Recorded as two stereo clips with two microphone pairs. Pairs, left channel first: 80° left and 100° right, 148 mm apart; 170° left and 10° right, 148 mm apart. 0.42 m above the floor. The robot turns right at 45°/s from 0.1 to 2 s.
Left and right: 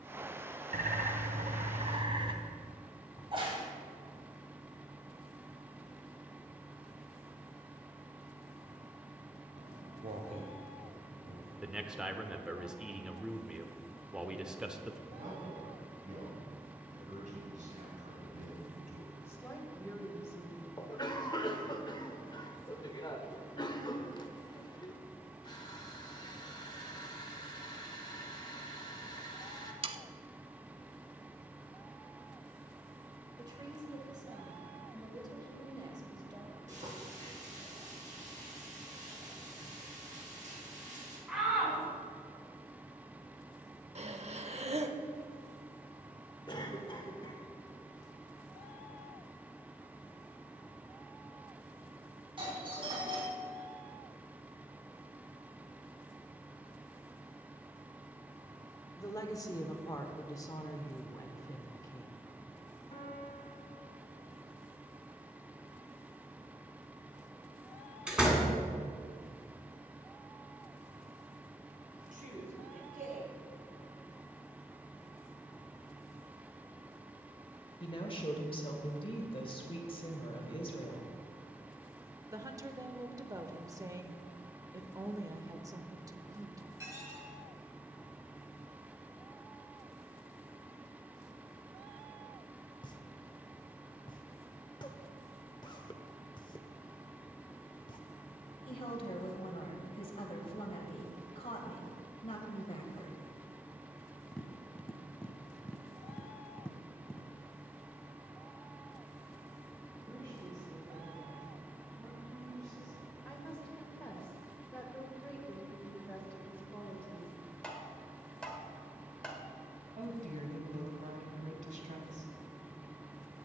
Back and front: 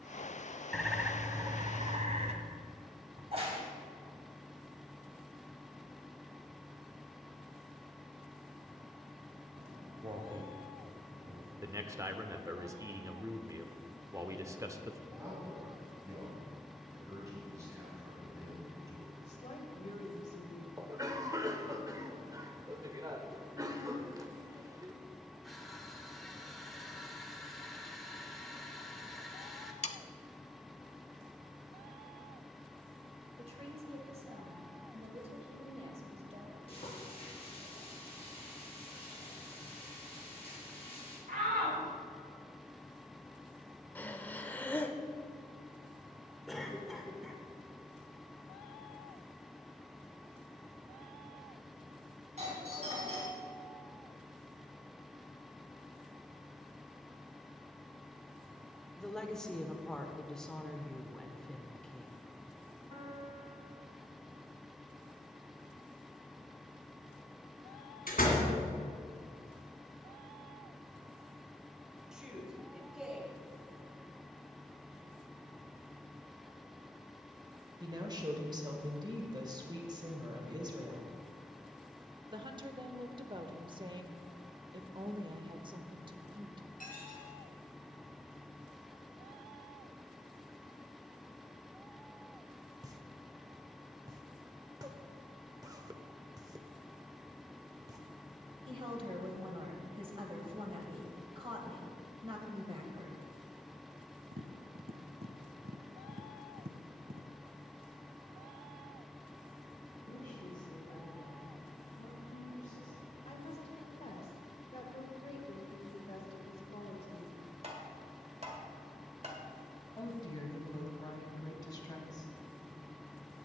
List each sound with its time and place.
0.7 s a bird: 105° right, 1.3 m; by 2.3 s 45° right, 1.3 m
3.2 s a crack: 50° right, 2.5 m
9.6 s footsteps: 65° right, 1.1 m; by 11.5 s 60° right, 3.5 m
11.6 s a man speaking: 20° right, 0.9 m
15.1 s a man speaking: 75° right, 3 m
19.2 s a woman speaking: 145° left, 2 m
20.8 s a cough: 40° left, 1.1 m
25.4 s crushing: 80° left, 1.5 m
29.8 s sawing: 150° right, 0.6 m
33.4 s a woman speaking: 40° right, 2 m
36.7 s frying: 140° right, 4.5 m
41.3 s a shout: 15° right, 4.5 m
44.0 s breathing: 115° right, 0.8 m
46.5 s a cough: 80° left, 1.6 m
52.4 s a doorbell: 50° right, 4 m
59.0 s a woman speaking: 90° left, 1.1 m
62.9 s a piano: 30° left, 3 m
68.1 s a door slam: 175° left, 2.5 m
72.1 s a man speaking: 95° right, 2.5 m
77.8 s a woman speaking: 40° left, 1.8 m
82.3 s a woman speaking: 45° right, 0.9 m
86.8 s dishes clattering: 170° right, 3 m
92.8 s a pop: 40° left, 0.8 m
98.7 s a woman speaking: 35° left, 2.0 m
104.3 s tapping: 5° right, 1.0 m
110.0 s a woman speaking: 165° right, 4 m
113.2 s a woman speaking: 155° left, 1.5 m
117.6 s tapping: straight ahead, 1.8 m
120.0 s a woman speaking: 125° right, 2 m